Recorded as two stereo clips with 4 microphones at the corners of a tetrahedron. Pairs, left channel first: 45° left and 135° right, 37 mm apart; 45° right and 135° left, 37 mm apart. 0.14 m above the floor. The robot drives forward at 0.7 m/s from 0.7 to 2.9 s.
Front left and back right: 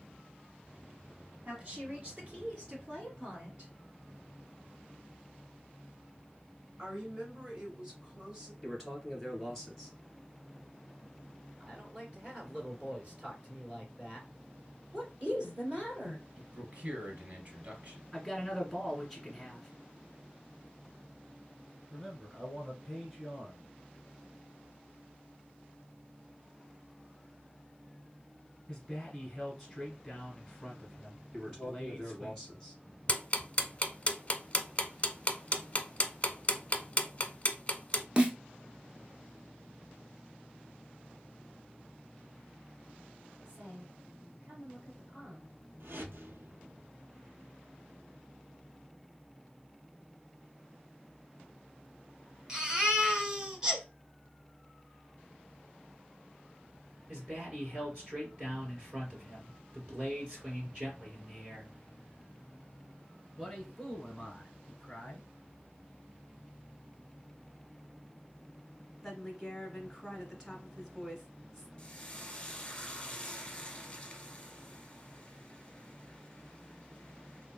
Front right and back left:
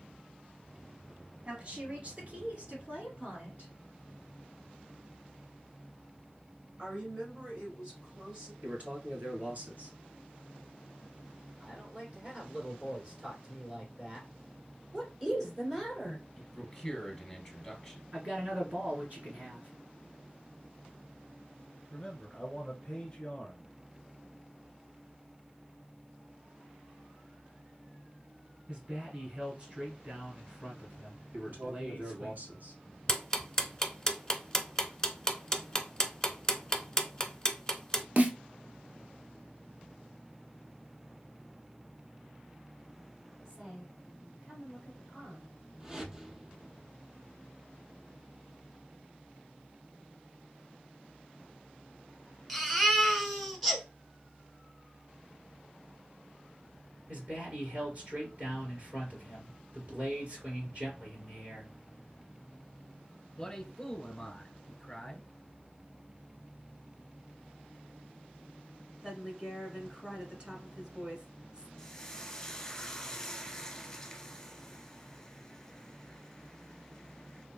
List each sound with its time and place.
1.4 s a woman speaking: straight behind, 2 m
6.8 s a woman speaking: straight behind, 2.0 m
8.6 s a man speaking: 155° left, 1.6 m
11.6 s a man speaking: 165° right, 2 m
14.9 s a woman speaking: 160° right, 1.4 m
16.4 s a man speaking: 115° right, 1.6 m
18.1 s a man speaking: 140° left, 1.6 m
21.9 s a man speaking: 60° right, 1.1 m
28.7 s a man speaking: 150° left, 1.1 m
31.3 s a man speaking: 160° left, 2.0 m
33.1 s ticking: 15° left, 0.5 m
38.2 s a snare drum: 165° left, 0.7 m
43.5 s a woman speaking: 150° right, 1.9 m
45.8 s a whoosh: 150° right, 0.6 m
52.5 s a baby crying: 145° right, 0.8 m
57.1 s a man speaking: 175° left, 2.5 m
63.4 s a man speaking: 55° right, 1.0 m
69.0 s a woman speaking: 160° left, 1.1 m
71.8 s frying: straight ahead, 1.1 m